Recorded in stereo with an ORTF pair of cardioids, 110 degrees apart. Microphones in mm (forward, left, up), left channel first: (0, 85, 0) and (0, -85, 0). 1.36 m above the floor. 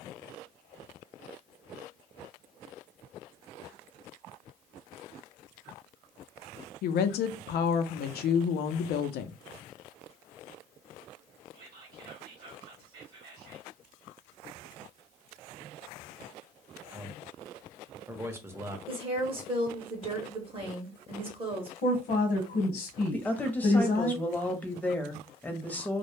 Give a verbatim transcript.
He rented power from a Jew who owned the building. Her voice was loud. His hair was filled with the dirt of the plain, and his clothes. Poor father couldn't speak. The other disciples will all be there, and the soldiers.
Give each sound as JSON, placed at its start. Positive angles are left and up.
{"t": 6.8, "sound": "a woman speaking", "azimuth_deg": 65, "distance_m": 0.5}
{"t": 11.5, "sound": "whispering", "azimuth_deg": -65, "distance_m": 0.9}
{"t": 16.9, "sound": "a man speaking", "azimuth_deg": -15, "distance_m": 0.7}
{"t": 18.9, "sound": "a woman speaking", "azimuth_deg": -30, "distance_m": 0.8}
{"t": 21.8, "sound": "a woman speaking", "azimuth_deg": 60, "distance_m": 1.1}
{"t": 23.1, "sound": "a woman speaking", "azimuth_deg": 10, "distance_m": 0.8}